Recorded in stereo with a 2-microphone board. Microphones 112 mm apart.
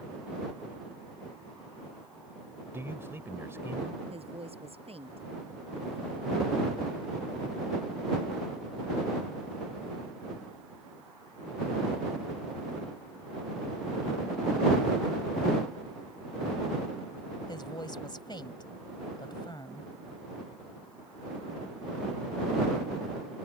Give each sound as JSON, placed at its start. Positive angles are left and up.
{"t": 2.7, "sound": "a man speaking", "side_deg": -20}
{"t": 4.1, "sound": "a woman speaking", "side_deg": -60}
{"t": 17.5, "sound": "a woman speaking", "side_deg": 40}